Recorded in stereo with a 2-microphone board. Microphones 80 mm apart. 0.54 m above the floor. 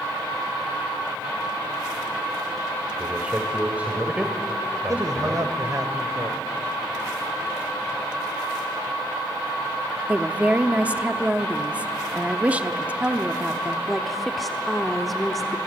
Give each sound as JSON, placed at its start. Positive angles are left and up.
{"t": 3.0, "sound": "a man speaking", "side_deg": -20, "distance_m": 2.0}
{"t": 4.9, "sound": "a man speaking", "side_deg": -40, "distance_m": 1.7}
{"t": 10.1, "sound": "a woman speaking", "side_deg": -15, "distance_m": 0.9}
{"t": 13.9, "sound": "a woman speaking", "side_deg": 0, "distance_m": 0.9}